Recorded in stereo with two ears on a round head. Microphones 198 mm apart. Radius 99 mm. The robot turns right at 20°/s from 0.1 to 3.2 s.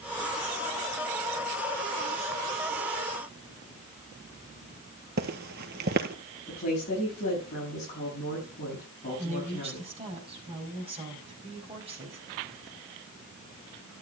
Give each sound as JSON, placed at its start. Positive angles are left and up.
{"t": 5.2, "sound": "footsteps", "side_deg": -45, "distance_m": 1.3}
{"t": 6.5, "sound": "a woman speaking", "side_deg": 35, "distance_m": 6.5}
{"t": 9.2, "sound": "a woman speaking", "side_deg": -25, "distance_m": 4.5}